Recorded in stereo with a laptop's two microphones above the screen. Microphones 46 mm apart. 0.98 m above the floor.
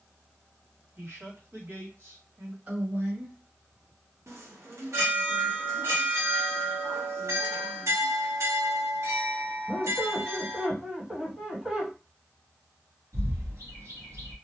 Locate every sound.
1.0 s a man speaking: 50° right (ahead or behind), 1.6 m
2.7 s a woman speaking: 35° right (ahead or behind), 1.7 m
4.3 s a chime: 85° right, 0.9 m
9.7 s a squeak: 20° right (ahead or behind), 1.8 m
13.1 s a bird: 75° right (ahead or behind), 1.1 m